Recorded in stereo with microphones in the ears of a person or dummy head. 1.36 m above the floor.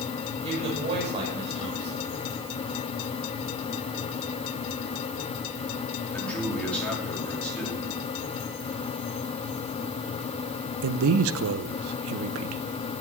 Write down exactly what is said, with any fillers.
Even the boys like the stumps. And Julius afterwards didn't. In these clothes, he repeated.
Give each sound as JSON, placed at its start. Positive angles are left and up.
{"t": 0.4, "sound": "a woman speaking", "side_deg": -35, "distance_m": 4.5}
{"t": 6.1, "sound": "a man speaking", "side_deg": 5, "distance_m": 3.5}
{"t": 10.8, "sound": "a man speaking", "side_deg": -75, "distance_m": 0.8}